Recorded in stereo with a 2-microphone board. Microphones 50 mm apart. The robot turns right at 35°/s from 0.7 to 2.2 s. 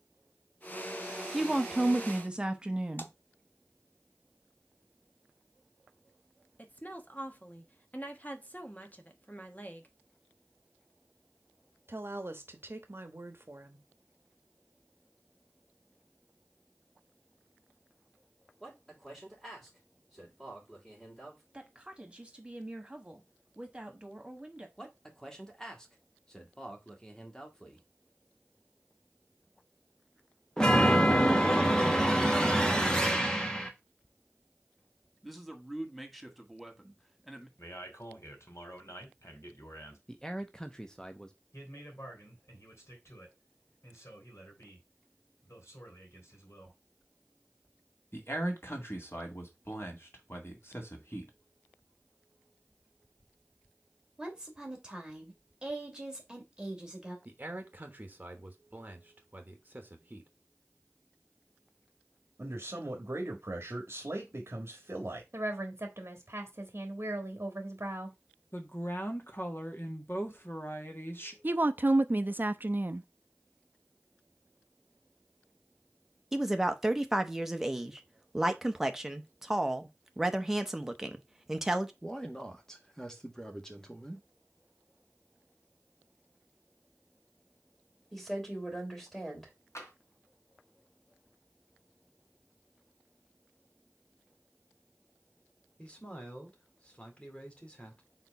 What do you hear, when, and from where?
1.3 s a woman speaking: 175° left, 0.9 m; by 3.1 s 155° right, 0.9 m
3.0 s a splash: 45° left (ahead or behind), 1.0 m
6.6 s a woman speaking: 35° left (ahead or behind), 1.2 m
11.9 s a woman speaking: 55° right (ahead or behind), 0.9 m
18.6 s a man speaking: 10° left (ahead or behind), 3.5 m
21.5 s a woman speaking: 25° right (ahead or behind), 1.1 m
24.8 s a man speaking: 15° left (ahead or behind), 1.6 m
30.6 s a chime: 15° left (ahead or behind), 1.2 m
35.2 s a man speaking: centre (ahead or behind), 1.4 m
37.6 s a man speaking: 75° left (ahead or behind), 2 m
40.1 s a man speaking: 15° left (ahead or behind), 0.6 m
41.5 s a man speaking: 75° left (ahead or behind), 3 m
48.1 s a man speaking: 55° left (ahead or behind), 2.0 m
54.2 s a woman speaking: 15° right (ahead or behind), 2.5 m
57.2 s a man speaking: 35° right (ahead or behind), 1.1 m
62.4 s a man speaking: 55° right (ahead or behind), 1.3 m
65.3 s a woman speaking: 55° right (ahead or behind), 1.4 m
68.5 s a woman speaking: 50° left (ahead or behind), 1.5 m
71.4 s a woman speaking: 40° right (ahead or behind), 0.5 m
76.3 s a woman speaking: 5° right (ahead or behind), 0.8 m
82.0 s a man speaking: 10° left (ahead or behind), 1.4 m
88.1 s a woman speaking: 5° left (ahead or behind), 3.5 m
89.8 s tapping: 80° left, 1.9 m
95.8 s a man speaking: 25° left (ahead or behind), 1.9 m